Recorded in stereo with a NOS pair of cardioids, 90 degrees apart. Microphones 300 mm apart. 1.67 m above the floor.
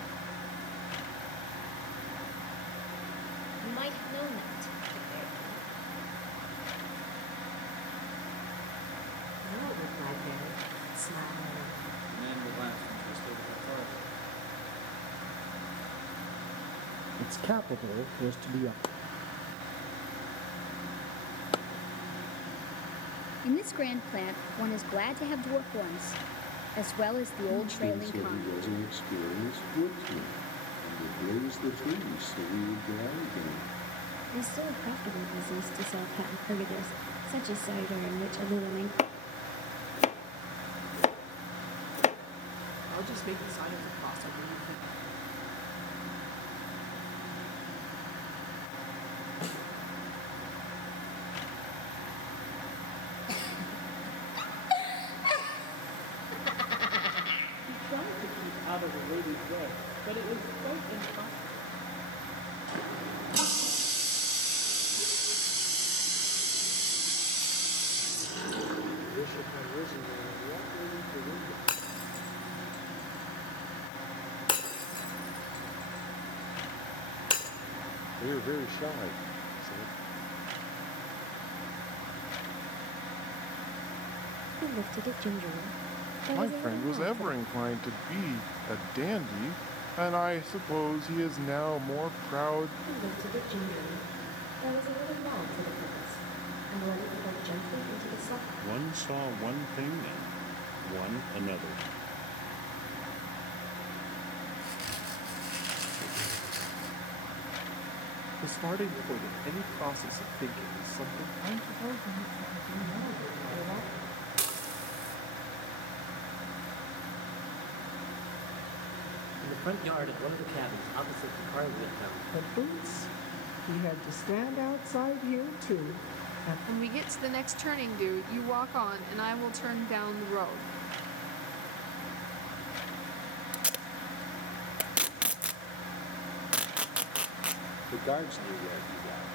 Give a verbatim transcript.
You might have known that, declared Philip. No, replied Mary, smiling. The man relaxed and twisted her throat. Its capital was to be up. In this grand plant, one is glad to have dwarf ones, as well as the old trailing kind. He was an experienced woodsman, and would raise the trees so we would go out again. It is still a profitable business to sell patent frigatives, such as cider and rich aluminum. I'll just make the sign of the cross underneath it. Out of the lady's way, but it was quite impossible. The bishop had risen and walked into the window. They were very shy, so. He lifted it gingerly. My friend was ever inclined to be a dandy, and I suppose he is now more proud. He lifted it gingerly. There was a little knob to the purpose, and let it fall gently into the socket. One saw one thing then, one another. The starting point of any process of thinking is something I'm supposed to know about. In the front yard of one of the cabins opposite the car we had found. But Boots, he had to stand outside here too. When we get to the next turning, dude, you walk on and I will turn down the road. The guards knew where he was.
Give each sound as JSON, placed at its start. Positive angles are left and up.
{"t": 3.6, "sound": "a woman speaking", "azimuth_deg": 25, "distance_m": 2.5}
{"t": 9.4, "sound": "a woman speaking", "azimuth_deg": -40, "distance_m": 5.5}
{"t": 12.1, "sound": "a man speaking", "azimuth_deg": -65, "distance_m": 3.5}
{"t": 17.2, "sound": "a man speaking", "azimuth_deg": -45, "distance_m": 0.7}
{"t": 18.8, "sound": "chopping", "azimuth_deg": 20, "distance_m": 0.6}
{"t": 23.4, "sound": "a woman speaking", "azimuth_deg": 30, "distance_m": 0.7}
{"t": 27.5, "sound": "a man speaking", "azimuth_deg": 40, "distance_m": 4.5}
{"t": 34.3, "sound": "a woman speaking", "azimuth_deg": -25, "distance_m": 2.5}
{"t": 39.0, "sound": "chopping", "azimuth_deg": 25, "distance_m": 0.7}
{"t": 42.9, "sound": "a woman speaking", "azimuth_deg": -55, "distance_m": 3.5}
{"t": 49.4, "sound": "a snare drum", "azimuth_deg": 20, "distance_m": 4.5}
{"t": 53.3, "sound": "a giggle", "azimuth_deg": 15, "distance_m": 7.0}
{"t": 57.6, "sound": "a woman speaking", "azimuth_deg": -20, "distance_m": 3.5}
{"t": 62.7, "sound": "a running tap", "azimuth_deg": -50, "distance_m": 7.5}
{"t": 69.0, "sound": "a man speaking", "azimuth_deg": 10, "distance_m": 5.0}
{"t": 71.7, "sound": "breaking glass", "azimuth_deg": 15, "distance_m": 3.5}
{"t": 78.2, "sound": "a man speaking", "azimuth_deg": 15, "distance_m": 0.7}
{"t": 84.6, "sound": "a woman speaking", "azimuth_deg": -25, "distance_m": 0.5}
{"t": 86.3, "sound": "a man speaking", "azimuth_deg": 0, "distance_m": 0.6}
{"t": 92.9, "sound": "a woman speaking", "azimuth_deg": -35, "distance_m": 8.5}
{"t": 98.6, "sound": "a man speaking", "azimuth_deg": -25, "distance_m": 0.8}
{"t": 104.5, "sound": "a crack", "azimuth_deg": -30, "distance_m": 8.0}
{"t": 108.4, "sound": "a man speaking", "azimuth_deg": -5, "distance_m": 2.0}
{"t": 111.4, "sound": "a woman speaking", "azimuth_deg": -15, "distance_m": 2.0}
{"t": 112.8, "sound": "a woman speaking", "azimuth_deg": -40, "distance_m": 8.5}
{"t": 114.4, "sound": "dishes clattering", "azimuth_deg": -60, "distance_m": 4.0}
{"t": 119.4, "sound": "a man speaking", "azimuth_deg": -65, "distance_m": 2.5}
{"t": 122.3, "sound": "a woman speaking", "azimuth_deg": 70, "distance_m": 0.9}
{"t": 126.7, "sound": "a woman speaking", "azimuth_deg": -60, "distance_m": 0.9}
{"t": 133.5, "sound": "tape being pulled", "azimuth_deg": -5, "distance_m": 0.9}
{"t": 137.9, "sound": "a man speaking", "azimuth_deg": 20, "distance_m": 1.4}